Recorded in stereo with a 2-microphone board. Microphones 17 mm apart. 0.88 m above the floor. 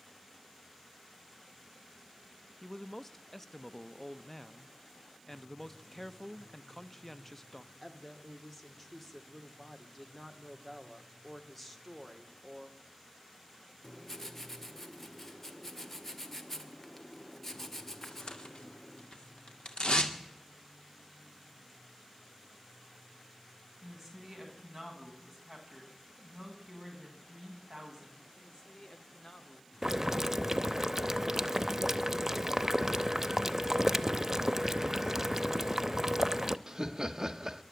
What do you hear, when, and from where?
2.6 s a man speaking: 15° left (ahead or behind), 0.7 m
7.8 s a woman speaking: 10° left (ahead or behind), 2.0 m
13.8 s writing: 20° left (ahead or behind), 1.7 m
18.0 s tearing paper: 75° left (ahead or behind), 2 m
23.8 s a woman speaking: centre (ahead or behind), 6 m
28.4 s a woman speaking: 40° left (ahead or behind), 2 m
29.8 s boiling: 20° right (ahead or behind), 0.6 m
36.7 s laughter: 35° right (ahead or behind), 1.2 m